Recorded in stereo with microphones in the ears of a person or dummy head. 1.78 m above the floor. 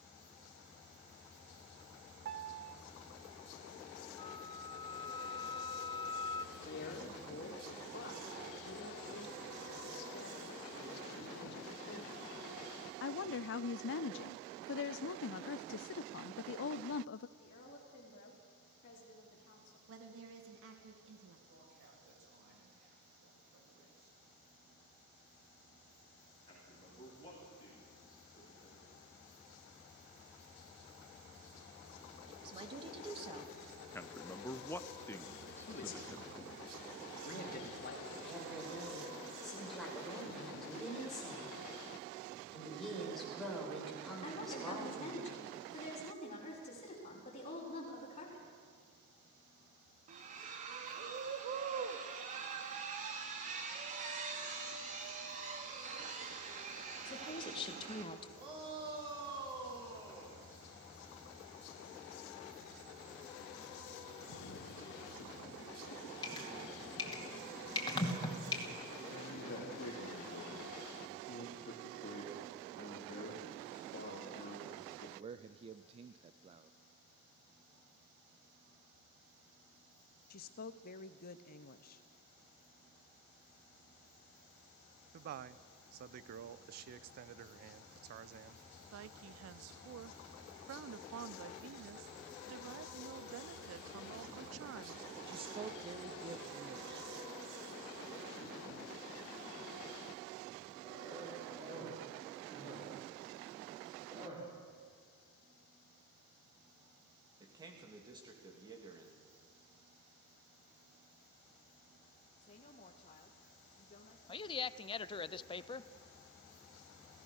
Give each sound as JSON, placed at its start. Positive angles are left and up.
{"t": 2.2, "sound": "a piano", "side_deg": -60, "distance_m": 2.5}
{"t": 4.2, "sound": "a flute", "side_deg": 25, "distance_m": 0.6}
{"t": 6.5, "sound": "a woman speaking", "side_deg": 60, "distance_m": 2.5}
{"t": 13.0, "sound": "a woman speaking", "side_deg": 65, "distance_m": 0.5}
{"t": 17.4, "sound": "a woman speaking", "side_deg": 45, "distance_m": 3.0}
{"t": 19.9, "sound": "a woman speaking", "side_deg": -75, "distance_m": 2.5}
{"t": 21.5, "sound": "a man speaking", "side_deg": -75, "distance_m": 9.0}
{"t": 26.5, "sound": "a man speaking", "side_deg": 20, "distance_m": 10.0}
{"t": 32.3, "sound": "a woman speaking", "side_deg": -25, "distance_m": 2.0}
{"t": 33.9, "sound": "a man speaking", "side_deg": 10, "distance_m": 0.5}
{"t": 35.7, "sound": "a man speaking", "side_deg": 45, "distance_m": 3.5}
{"t": 38.2, "sound": "a woman speaking", "side_deg": 0, "distance_m": 6.0}
{"t": 44.2, "sound": "a woman speaking", "side_deg": 35, "distance_m": 6.5}
{"t": 50.1, "sound": "a splash", "side_deg": -45, "distance_m": 1.9}
{"t": 57.0, "sound": "a woman speaking", "side_deg": 30, "distance_m": 2.0}
{"t": 58.4, "sound": "a shout", "side_deg": -25, "distance_m": 5.5}
{"t": 64.3, "sound": "a splash", "side_deg": 60, "distance_m": 1.1}
{"t": 66.2, "sound": "dripping", "side_deg": 25, "distance_m": 2.5}
{"t": 69.1, "sound": "a man speaking", "side_deg": 50, "distance_m": 3.0}
{"t": 75.2, "sound": "a man speaking", "side_deg": -30, "distance_m": 0.7}
{"t": 80.3, "sound": "a woman speaking", "side_deg": 50, "distance_m": 0.9}
{"t": 85.1, "sound": "a man speaking", "side_deg": -55, "distance_m": 0.9}
{"t": 88.9, "sound": "a woman speaking", "side_deg": -85, "distance_m": 0.5}
{"t": 95.3, "sound": "a woman speaking", "side_deg": -30, "distance_m": 1.1}
{"t": 100.8, "sound": "a cough", "side_deg": -25, "distance_m": 5.5}
{"t": 107.4, "sound": "a man speaking", "side_deg": -25, "distance_m": 3.0}
{"t": 112.4, "sound": "a woman speaking", "side_deg": 40, "distance_m": 1.3}
{"t": 114.3, "sound": "a man speaking", "side_deg": 30, "distance_m": 0.6}